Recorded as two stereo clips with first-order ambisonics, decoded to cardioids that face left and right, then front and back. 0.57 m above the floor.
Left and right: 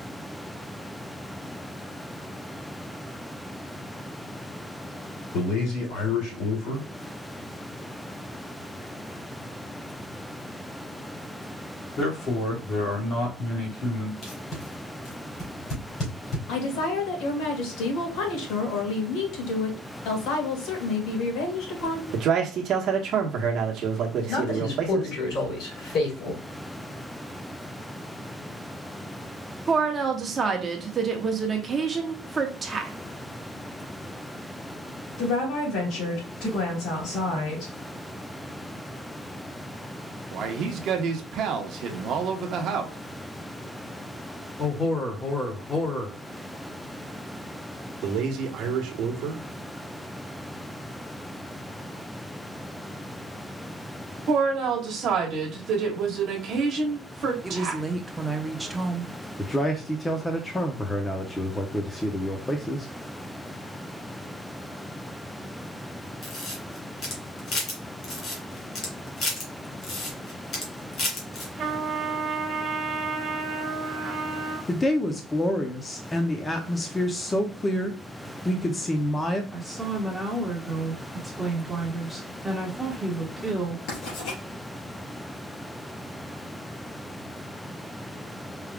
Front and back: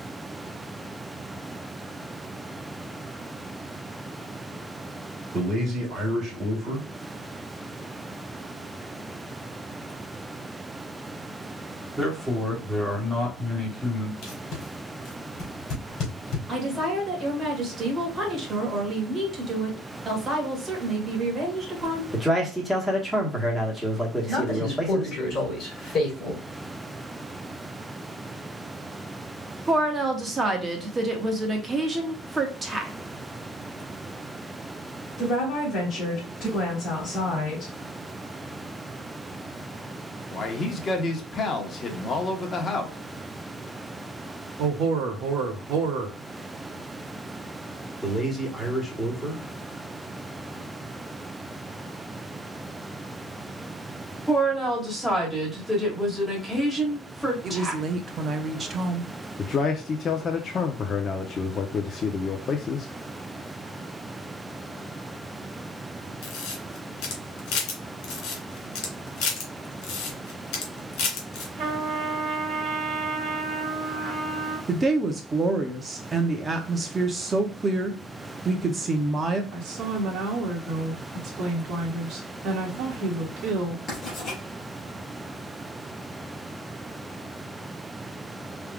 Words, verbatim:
The lazy Irish loafer. Therefore, there are not many humans. I desire that your majesty will punish her or leave me to do it, else I will certainly be revenged upon. The driest details had a charm for her now that she was likely to see the real places. Not that his portraiture is always faithful. Coronel decided that it was an occasion for tact. The rabbi ventured to glance outside. Why, he's got his pals hidden all over the house. Oh, horror, horror, horror. The lazy Irish loafer. Coronel decided that it was an occasion for tact. It was late when I reached home. The driest details had a charm for her now that she was likely to see the real places. The day was glorious, and the atmosphere so clear we could see miles. I saw him an hour ago, explained Blinders, and I thought he looked ill.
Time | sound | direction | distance
5.3 | a man speaking | 115° left | 2.5 m
12.0 | a man speaking | 100° left | 1.5 m
14.2 | tape being pulled | 45° left | 3 m
16.5 | a woman speaking | 115° left | 1.7 m
22.1 | a man speaking | 95° right | 1.0 m
24.3 | a man speaking | 55° left | 3.5 m
29.7 | a woman speaking | 135° right | 0.8 m
35.2 | a woman speaking | 55° left | 2.5 m
40.3 | a man speaking | 60° right | 0.9 m
44.6 | a man speaking | 160° left | 1.0 m
48.0 | a man speaking | 100° right | 1.0 m
54.3 | a woman speaking | 95° right | 1.4 m
57.4 | a woman speaking | 165° right | 0.6 m
59.4 | a man speaking | 25° left | 0.6 m
66.2 | a camera shutter | 35° left | 2 m
71.6 | a trumpet | 140° right | 1.3 m
74.7 | a woman speaking | 140° left | 0.6 m
79.5 | a woman speaking | straight behind | 1.4 m
83.9 | writing | 70° left | 2.5 m